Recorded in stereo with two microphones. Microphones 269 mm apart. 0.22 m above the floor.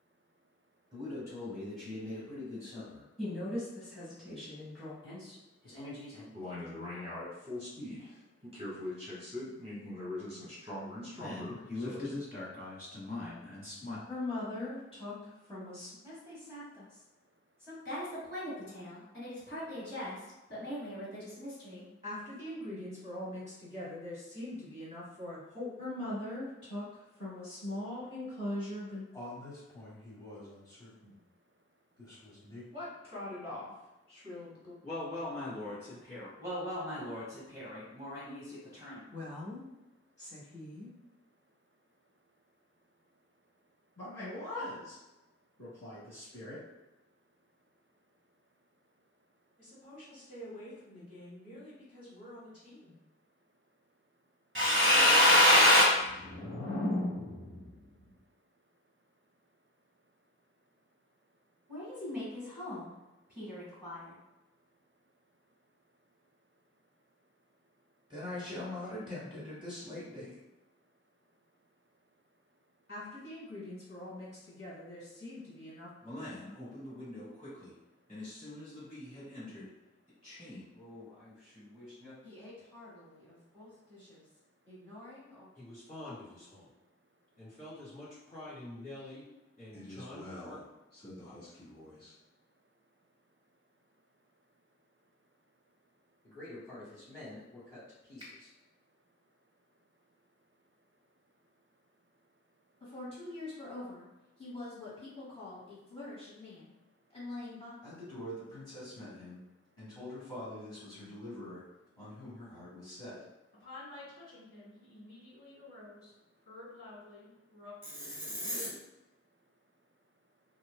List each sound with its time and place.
0.9 s a man speaking: 15° right (ahead or behind), 1.4 m; by 3.1 s 20° left (ahead or behind), 1.6 m
3.2 s a woman speaking: centre (ahead or behind), 1.7 m
5.0 s a man speaking: 15° left (ahead or behind), 1.7 m
6.3 s a man speaking: 25° right (ahead or behind), 1.3 m
11.2 s a man speaking: 35° left (ahead or behind), 1.5 m
14.1 s a woman speaking: 20° left (ahead or behind), 1.1 m
16.0 s a woman speaking: 10° right (ahead or behind), 1.0 m
17.9 s a woman speaking: 40° left (ahead or behind), 1.6 m
22.0 s a woman speaking: 25° right (ahead or behind), 1.2 m
25.8 s a woman speaking: 45° left (ahead or behind), 1.8 m
29.1 s a man speaking: 15° left (ahead or behind), 1.1 m
32.7 s a woman speaking: 20° right (ahead or behind), 1.2 m
34.8 s a woman speaking: 40° left (ahead or behind), 1.3 m
36.4 s a woman speaking: 15° right (ahead or behind), 1.5 m
39.1 s a woman speaking: 25° left (ahead or behind), 1.4 m
44.0 s a man speaking: 10° left (ahead or behind), 1.6 m
49.6 s a woman speaking: 30° left (ahead or behind), 1.8 m
54.5 s a drill: 50° right (ahead or behind), 0.6 m
56.0 s a whoosh: 70° left (ahead or behind), 0.8 m
61.7 s a woman speaking: 5° right (ahead or behind), 1.4 m
68.1 s a man speaking: 15° right (ahead or behind), 1.2 m
72.9 s a woman speaking: 50° left (ahead or behind), 1.9 m
76.0 s a man speaking: 30° left (ahead or behind), 1.8 m
80.7 s a man speaking: 5° right (ahead or behind), 1.6 m
82.2 s a woman speaking: 20° left (ahead or behind), 1.3 m
85.5 s a man speaking: 30° left (ahead or behind), 1.6 m
89.7 s a man speaking: 35° left (ahead or behind), 1.4 m
96.2 s a man speaking: 20° left (ahead or behind), 1.7 m
98.2 s a finger snap: 15° right (ahead or behind), 0.8 m
102.8 s a woman speaking: 25° left (ahead or behind), 1.6 m
107.8 s a man speaking: 15° left (ahead or behind), 1.6 m
113.5 s a woman speaking: 40° left (ahead or behind), 1.9 m
117.8 s a zipper: 50° right (ahead or behind), 0.5 m